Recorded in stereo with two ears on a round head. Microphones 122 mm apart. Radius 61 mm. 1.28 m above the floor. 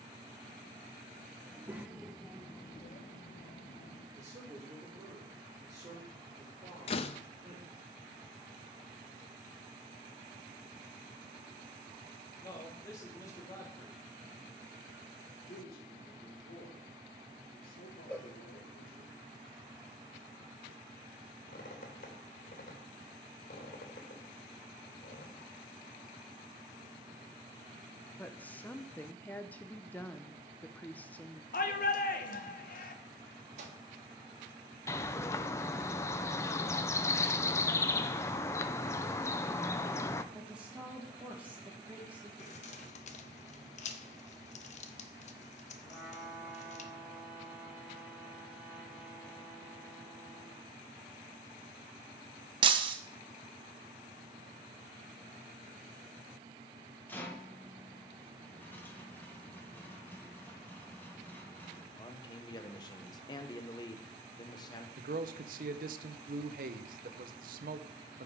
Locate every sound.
1.4 s a child speaking: 20° right (ahead or behind), 1.0 m; by 4.0 s 60° left (ahead or behind), 1.0 m
4.1 s a man speaking: 25° right (ahead or behind), 4.5 m
6.9 s a door slam: 45° left (ahead or behind), 0.6 m
12.4 s a man speaking: 25° left (ahead or behind), 2.5 m
15.5 s a man speaking: 75° left (ahead or behind), 2 m
18.1 s a cowbell: 5° left (ahead or behind), 1.1 m
21.5 s a squeak: 70° left (ahead or behind), 2.5 m
28.2 s a woman speaking: 10° left (ahead or behind), 0.5 m
31.5 s a shout: 65° left (ahead or behind), 1.3 m
33.6 s a microwave: 55° right (ahead or behind), 1.7 m
34.9 s a bird: 20° left (ahead or behind), 0.5 m
40.3 s a woman speaking: 10° right (ahead or behind), 1.9 m
42.4 s keys jangling: 55° left (ahead or behind), 0.8 m
45.8 s a trumpet: 10° right (ahead or behind), 2.5 m
52.6 s breaking glass: 35° right (ahead or behind), 0.9 m
57.1 s a rattle: 15° left (ahead or behind), 1.2 m
62.0 s a man speaking: 30° left (ahead or behind), 1.0 m
65.0 s a man speaking: 70° right (ahead or behind), 0.7 m